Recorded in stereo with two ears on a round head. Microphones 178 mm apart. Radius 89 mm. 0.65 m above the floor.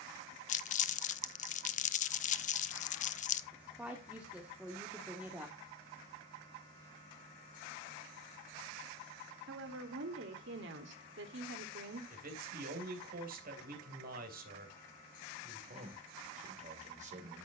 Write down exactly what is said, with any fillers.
Quite useless for you to bring it up. However, one day he announced that he had a brain. If it's the only course that we can lie, sir, he's gone. She's talking suddenly.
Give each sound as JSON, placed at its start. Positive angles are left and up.
{"t": 0.5, "sound": "crumpling", "side_deg": 40, "distance_m": 0.7}
{"t": 3.5, "sound": "a woman speaking", "side_deg": -5, "distance_m": 1.8}
{"t": 9.5, "sound": "a woman speaking", "side_deg": -60, "distance_m": 1.8}
{"t": 12.1, "sound": "a man speaking", "side_deg": -50, "distance_m": 3.0}
{"t": 15.7, "sound": "a man speaking", "side_deg": -40, "distance_m": 4.0}